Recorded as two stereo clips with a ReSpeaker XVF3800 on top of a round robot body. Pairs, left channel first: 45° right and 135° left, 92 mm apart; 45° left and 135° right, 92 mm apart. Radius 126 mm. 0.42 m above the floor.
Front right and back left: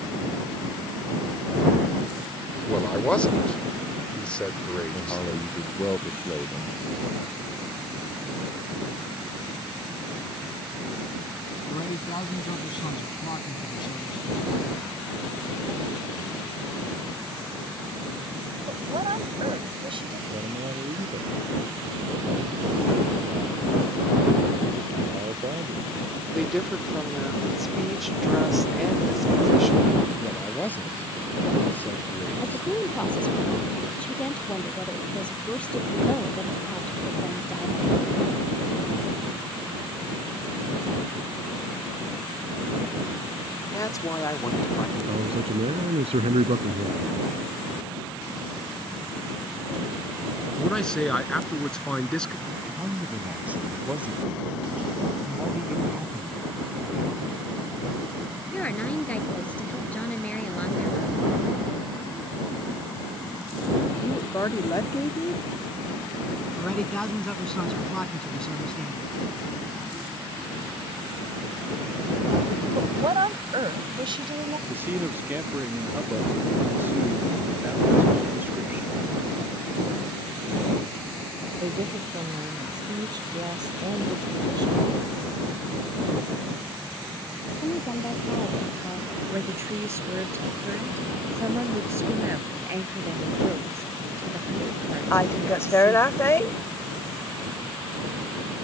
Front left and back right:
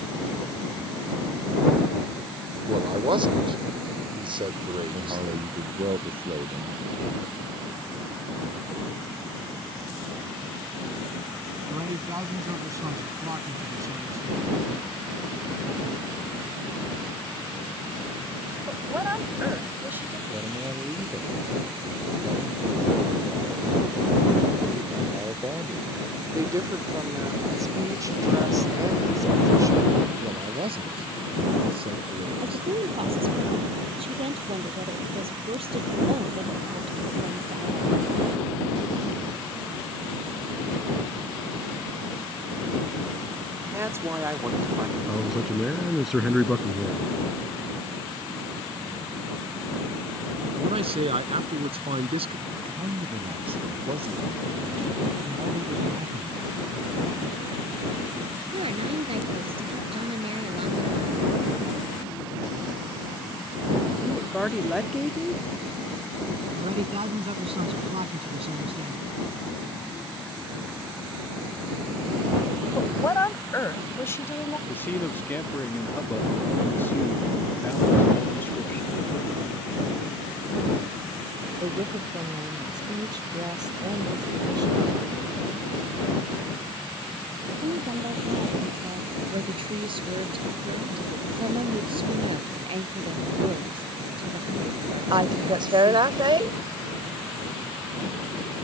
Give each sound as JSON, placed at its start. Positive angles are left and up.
{"t": 2.7, "sound": "a man speaking", "azimuth_deg": -120}
{"t": 4.9, "sound": "a man speaking", "azimuth_deg": -115}
{"t": 11.7, "sound": "a man speaking", "azimuth_deg": -80}
{"t": 18.7, "sound": "a woman speaking", "azimuth_deg": 155}
{"t": 20.3, "sound": "a man speaking", "azimuth_deg": 160}
{"t": 26.3, "sound": "a woman speaking", "azimuth_deg": -140}
{"t": 30.2, "sound": "a man speaking", "azimuth_deg": -115}
{"t": 32.4, "sound": "a woman speaking", "azimuth_deg": -120}
{"t": 43.6, "sound": "a man speaking", "azimuth_deg": -80}
{"t": 45.0, "sound": "a man speaking", "azimuth_deg": 135}
{"t": 50.6, "sound": "a man speaking", "azimuth_deg": -125}
{"t": 52.5, "sound": "a man speaking", "azimuth_deg": -150}
{"t": 58.5, "sound": "a woman speaking", "azimuth_deg": -120}
{"t": 64.0, "sound": "a woman speaking", "azimuth_deg": -45}
{"t": 66.6, "sound": "a man speaking", "azimuth_deg": -125}
{"t": 72.8, "sound": "a woman speaking", "azimuth_deg": 105}
{"t": 74.7, "sound": "a man speaking", "azimuth_deg": 90}
{"t": 81.6, "sound": "a woman speaking", "azimuth_deg": 180}
{"t": 87.6, "sound": "a woman speaking", "azimuth_deg": -105}
{"t": 89.3, "sound": "a woman speaking", "azimuth_deg": -160}
{"t": 95.1, "sound": "a woman speaking", "azimuth_deg": -105}